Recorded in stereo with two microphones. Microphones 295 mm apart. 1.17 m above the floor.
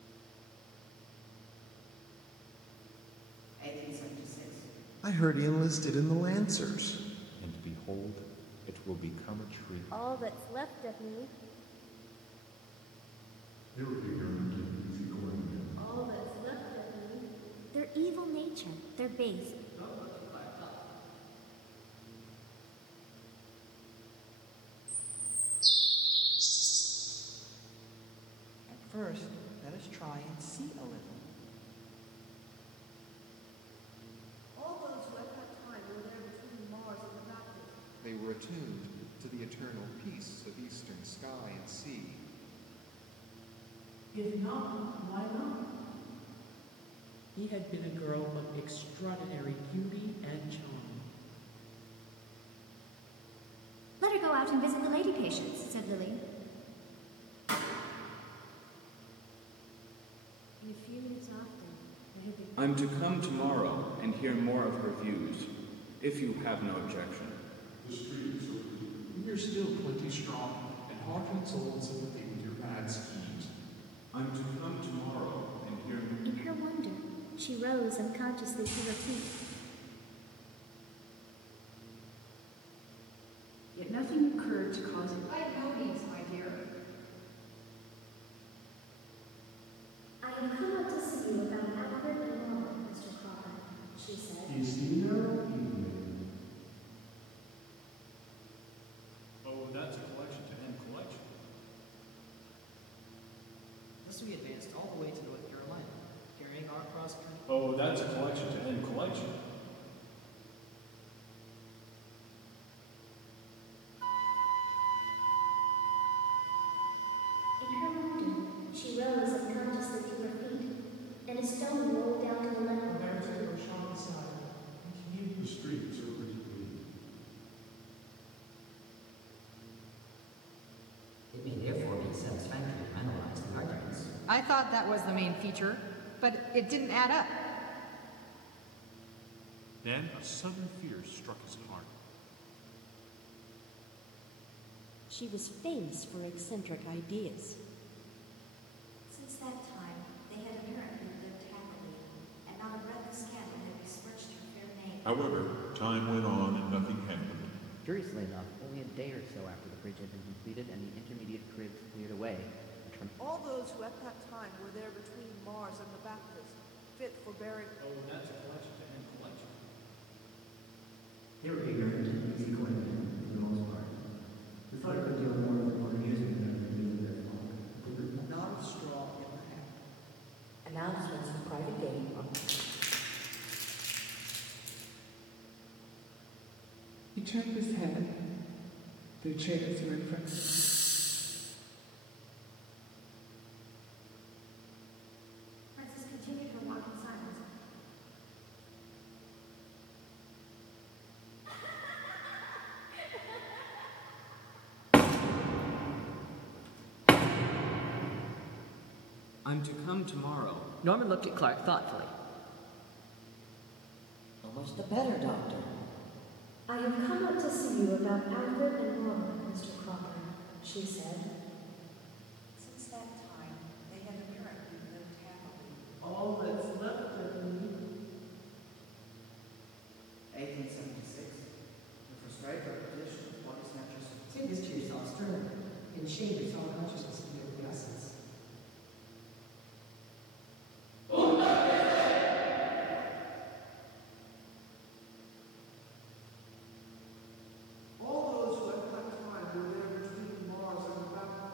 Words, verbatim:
eighteen seventy-six. I heard he enlisted in the Lancers. And behold, it will become a tree. All that's left of me. They will be all that's left of me. Their evil nature, their base. At first, let us try and see a little. All those who at that time were there between Mars and the Baptist. They were attuned to the eternal peace of eastern sky and sea. If not, why not? He had been a girl of extraordinary beauty and charm. Let her go out and visit the lady patients, said Lily. In a few minutes after, there had been... I'm to come tomorrow and hear more of her views, if you have no objection. The streets are... We are still plenty strong, and heart and soul and sympathy with your bad schemes. I'm to come tomorrow and hear... In her wonder, she rose unconsciously to her feet. Yet nothing occurred to cause it. By no means, my dear. I am come out to see you about Albert and Mama, Mister Crawford, she said. Is there evening? Oh, that's a collection to end collection. Thus we advanced all the way to North Carolina, carrying our cross-country. Oh, that's a collection to end collection. In her wonder, she rose unconsciously to her feet, and a stone rolled down to the level. There to her Sean's side, and the streets are pretty clean. It may therefore be satisfactory to analyze the arguments. I thought that was the main feature, but it didn't add up. Then a sudden fear struck his heart. She was famous for eccentric ideas. Since that time, they had apparently lived happily, and not a breath of scandal had besmirched her fair name. However, time went on and nothing happened. Curiously enough, only a day or so after the bridge had been completed and the intermediate cribs cleared away, all those who at that time were there between Mars and the Baptist, fit for bearing... Oh, that's a collection to end collection. They were ignorant and easy going for the most part. We thought a good deal more of the more amusing than the reason their fault. A knot of straw in the hat. Announcements of private game. He turned his head. The chairs were in front of him. I'm to come tomorrow. Norman looked at Clark thoughtfully. Almost the better, Doctor. I have come up to see you about Albert and Norman, Mister Crawford, she said. Since that time, they had apparently lived happily. All that's left of me. eighteen seventy-six. The frustrated repetition of body snatchers. Take this to yourself sternly, and shame your self-consciousness of your essence.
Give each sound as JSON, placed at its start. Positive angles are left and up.
{"t": 3.6, "sound": "a man speaking", "side_deg": 80, "distance_m": 4.5}
{"t": 5.0, "sound": "a man speaking", "side_deg": 10, "distance_m": 0.7}
{"t": 7.3, "sound": "a man speaking", "side_deg": 20, "distance_m": 0.8}
{"t": 9.9, "sound": "a woman speaking", "side_deg": 5, "distance_m": 0.6}
{"t": 13.8, "sound": "a man speaking", "side_deg": 50, "distance_m": 4.0}
{"t": 15.8, "sound": "a woman speaking", "side_deg": -65, "distance_m": 2.5}
{"t": 17.7, "sound": "a woman speaking", "side_deg": -65, "distance_m": 0.6}
{"t": 19.7, "sound": "a man speaking", "side_deg": 55, "distance_m": 6.0}
{"t": 24.9, "sound": "a bird", "side_deg": 0, "distance_m": 2.5}
{"t": 28.7, "sound": "a woman speaking", "side_deg": 0, "distance_m": 1.3}
{"t": 34.6, "sound": "a woman speaking", "side_deg": -30, "distance_m": 1.6}
{"t": 38.0, "sound": "a man speaking", "side_deg": -30, "distance_m": 1.1}
{"t": 44.1, "sound": "a woman speaking", "side_deg": 65, "distance_m": 6.5}
{"t": 47.4, "sound": "a woman speaking", "side_deg": 40, "distance_m": 1.3}
{"t": 54.0, "sound": "a woman speaking", "side_deg": -55, "distance_m": 0.9}
{"t": 57.5, "sound": "a pop", "side_deg": -45, "distance_m": 3.0}
{"t": 60.6, "sound": "a woman speaking", "side_deg": 55, "distance_m": 1.1}
{"t": 62.6, "sound": "a man speaking", "side_deg": -30, "distance_m": 1.3}
{"t": 67.8, "sound": "a man speaking", "side_deg": 50, "distance_m": 6.0}
{"t": 69.1, "sound": "a woman speaking", "side_deg": 20, "distance_m": 3.5}
{"t": 74.1, "sound": "a man speaking", "side_deg": 65, "distance_m": 2.0}
{"t": 76.2, "sound": "a woman speaking", "side_deg": -35, "distance_m": 1.2}
{"t": 78.7, "sound": "frying", "side_deg": 20, "distance_m": 5.0}
{"t": 83.8, "sound": "a woman speaking", "side_deg": 50, "distance_m": 2.0}
{"t": 85.3, "sound": "a woman speaking", "side_deg": 75, "distance_m": 6.5}
{"t": 90.2, "sound": "a woman speaking", "side_deg": 45, "distance_m": 4.0}
{"t": 94.5, "sound": "a man speaking", "side_deg": 75, "distance_m": 5.0}
{"t": 99.4, "sound": "a man speaking", "side_deg": 60, "distance_m": 1.5}
{"t": 104.0, "sound": "a man speaking", "side_deg": 80, "distance_m": 1.4}
{"t": 107.5, "sound": "a man speaking", "side_deg": 15, "distance_m": 2.5}
{"t": 114.0, "sound": "a flute", "side_deg": -55, "distance_m": 1.0}
{"t": 117.6, "sound": "a woman speaking", "side_deg": 30, "distance_m": 4.0}
{"t": 122.8, "sound": "a woman speaking", "side_deg": 40, "distance_m": 6.0}
{"t": 125.4, "sound": "a man speaking", "side_deg": 65, "distance_m": 4.5}
{"t": 131.3, "sound": "a man speaking", "side_deg": -60, "distance_m": 3.5}
{"t": 134.3, "sound": "a woman speaking", "side_deg": -70, "distance_m": 0.7}
{"t": 139.8, "sound": "a man speaking", "side_deg": -65, "distance_m": 0.7}
{"t": 145.1, "sound": "a woman speaking", "side_deg": 20, "distance_m": 0.7}
{"t": 149.1, "sound": "a woman speaking", "side_deg": 90, "distance_m": 3.0}
{"t": 155.1, "sound": "a man speaking", "side_deg": -20, "distance_m": 1.4}
{"t": 157.8, "sound": "a man speaking", "side_deg": 0, "distance_m": 0.7}
{"t": 163.2, "sound": "a woman speaking", "side_deg": 0, "distance_m": 1.0}
{"t": 167.8, "sound": "a man speaking", "side_deg": -40, "distance_m": 2.5}
{"t": 171.4, "sound": "a man speaking", "side_deg": 85, "distance_m": 4.0}
{"t": 178.2, "sound": "a woman speaking", "side_deg": 35, "distance_m": 2.0}
{"t": 180.7, "sound": "a woman speaking", "side_deg": 10, "distance_m": 4.0}
{"t": 182.3, "sound": "crumpling", "side_deg": 10, "distance_m": 1.5}
{"t": 187.2, "sound": "a woman speaking", "side_deg": -15, "distance_m": 2.0}
{"t": 190.3, "sound": "a hiss", "side_deg": 50, "distance_m": 0.7}
{"t": 195.8, "sound": "a woman speaking", "side_deg": 70, "distance_m": 3.0}
{"t": 201.4, "sound": "laughter", "side_deg": 20, "distance_m": 3.5}
{"t": 204.9, "sound": "a door slam", "side_deg": 5, "distance_m": 0.9}
{"t": 209.4, "sound": "a man speaking", "side_deg": 70, "distance_m": 0.7}
{"t": 210.8, "sound": "a man speaking", "side_deg": -55, "distance_m": 0.6}
{"t": 214.4, "sound": "a man speaking", "side_deg": 20, "distance_m": 2.0}
{"t": 216.7, "sound": "a woman speaking", "side_deg": 15, "distance_m": 3.5}
{"t": 222.6, "sound": "a woman speaking", "side_deg": -10, "distance_m": 3.5}
{"t": 226.0, "sound": "a woman speaking", "side_deg": 55, "distance_m": 6.5}
{"t": 230.3, "sound": "a man speaking", "side_deg": 30, "distance_m": 2.5}
{"t": 234.3, "sound": "a man speaking", "side_deg": 65, "distance_m": 6.0}
{"t": 241.1, "sound": "a shout", "side_deg": 60, "distance_m": 3.0}
{"t": 248.0, "sound": "a woman speaking", "side_deg": 80, "distance_m": 2.0}